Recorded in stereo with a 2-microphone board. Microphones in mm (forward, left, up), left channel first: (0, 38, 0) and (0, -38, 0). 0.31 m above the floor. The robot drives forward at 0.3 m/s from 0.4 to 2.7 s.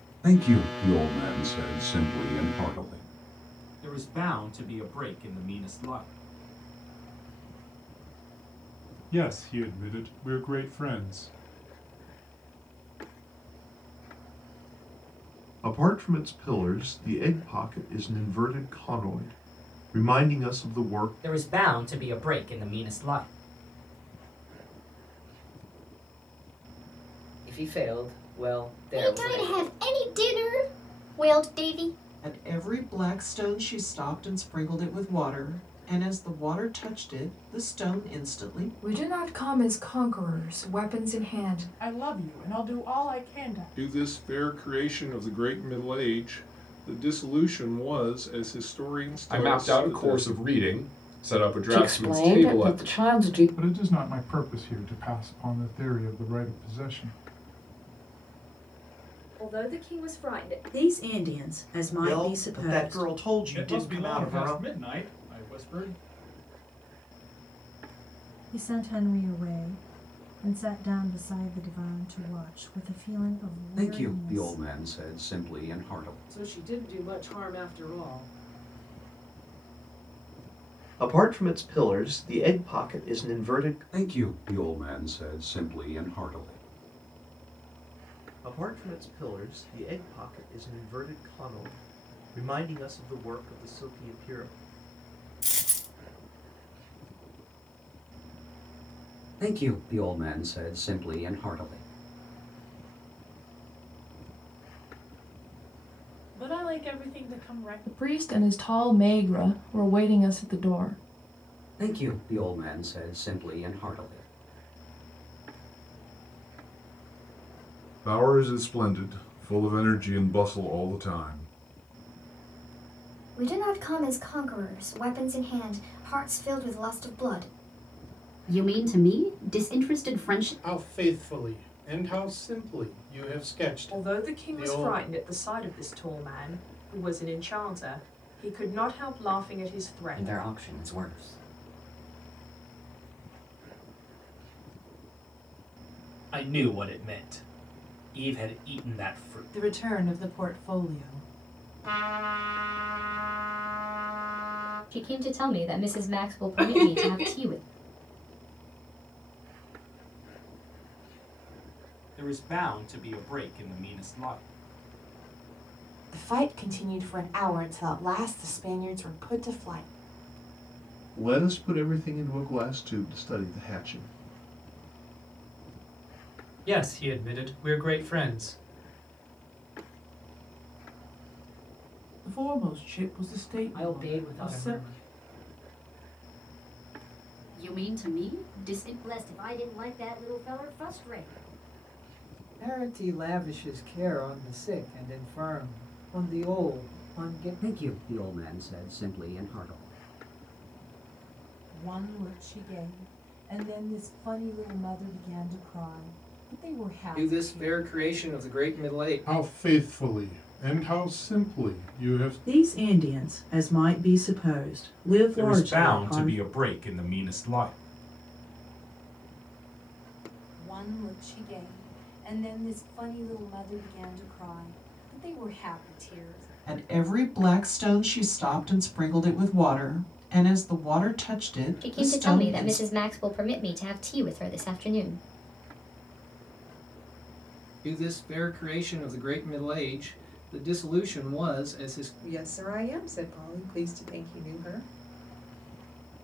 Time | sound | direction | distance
0.2 | a man speaking | 30° right (ahead or behind) | 1.7 m
3.8 | a man speaking | 5° right (ahead or behind) | 1.8 m
9.1 | a man speaking | 35° left (ahead or behind) | 1.3 m
15.6 | a man speaking | 15° right (ahead or behind) | 1.7 m
21.2 | a man speaking | 35° right (ahead or behind) | 1.7 m
27.5 | a man speaking | 25° right (ahead or behind) | 1.2 m
28.9 | a woman speaking | centre (ahead or behind) | 1.1 m
32.2 | a woman speaking | centre (ahead or behind) | 1.4 m
38.8 | a woman speaking | 30° right (ahead or behind) | 1.4 m
41.8 | a woman speaking | 30° left (ahead or behind) | 1.3 m
43.8 | a man speaking | 10° left (ahead or behind) | 0.9 m
49.3 | a man speaking | 20° right (ahead or behind) | 0.9 m
51.7 | a woman speaking | 25° right (ahead or behind) | 0.9 m
53.6 | a man speaking | 15° right (ahead or behind) | 1.8 m
59.4 | a man speaking | 15° left (ahead or behind) | 1.0 m
60.7 | a woman speaking | 35° left (ahead or behind) | 1.1 m
62.0 | a man speaking | 15° right (ahead or behind) | 1.0 m
63.5 | a man speaking | 5° right (ahead or behind) | 1.3 m
68.5 | a woman speaking | 30° right (ahead or behind) | 1.5 m
73.8 | a man speaking | 5° left (ahead or behind) | 1.1 m
76.3 | a woman speaking | 25° left (ahead or behind) | 1.1 m
81.0 | a man speaking | 10° right (ahead or behind) | 0.9 m
83.9 | a man speaking | 10° left (ahead or behind) | 1.7 m
88.4 | a man speaking | 30° right (ahead or behind) | 1.2 m
95.4 | a dropped coin | 5° left (ahead or behind) | 0.9 m
99.4 | a man speaking | 35° right (ahead or behind) | 1.6 m
106.3 | a woman speaking | 15° right (ahead or behind) | 1.5 m
107.9 | a woman speaking | 20° left (ahead or behind) | 0.9 m
111.8 | a man speaking | 20° right (ahead or behind) | 1.1 m
118.0 | a man speaking | 30° left (ahead or behind) | 1.3 m
123.4 | a woman speaking | 30° right (ahead or behind) | 1.8 m
128.5 | a woman speaking | 10° right (ahead or behind) | 1.4 m
130.6 | a man speaking | 10° left (ahead or behind) | 1.3 m
133.9 | a man speaking | 5° right (ahead or behind) | 1.8 m
140.2 | a man speaking | 25° right (ahead or behind) | 1.6 m
146.3 | a man speaking | centre (ahead or behind) | 1.7 m
149.5 | a woman speaking | 20° left (ahead or behind) | 1.4 m
151.8 | a trumpet | 30° right (ahead or behind) | 2.0 m
154.9 | a woman speaking | 25° right (ahead or behind) | 1.5 m
156.6 | laughter | 30° right (ahead or behind) | 1.5 m
162.2 | a man speaking | 5° left (ahead or behind) | 1.8 m
166.1 | a woman speaking | 40° right (ahead or behind) | 1.6 m
171.2 | a man speaking | 30° right (ahead or behind) | 1.6 m
176.7 | a man speaking | centre (ahead or behind) | 1.6 m
182.2 | a woman speaking | 20° right (ahead or behind) | 1.6 m
183.7 | a man speaking | 25° left (ahead or behind) | 1.2 m
187.6 | a woman speaking | 20° right (ahead or behind) | 1.0 m
189.0 | a woman speaking | 20° right (ahead or behind) | 1.5 m
192.6 | a man speaking | 35° right (ahead or behind) | 1.6 m
197.6 | a man speaking | 25° right (ahead or behind) | 1.7 m
201.7 | a woman speaking | 30° right (ahead or behind) | 1.4 m
207.2 | a man speaking | 30° right (ahead or behind) | 1.7 m
209.3 | a man speaking | 20° left (ahead or behind) | 1.6 m
212.5 | a woman speaking | 15° right (ahead or behind) | 1.5 m
215.4 | a man speaking | 5° right (ahead or behind) | 1.8 m
220.6 | a woman speaking | centre (ahead or behind) | 1.8 m
226.7 | a woman speaking | 5° right (ahead or behind) | 2.0 m
231.8 | a woman speaking | 5° left (ahead or behind) | 0.9 m
237.8 | a man speaking | 15° left (ahead or behind) | 1.7 m
242.2 | a woman speaking | 30° right (ahead or behind) | 1.1 m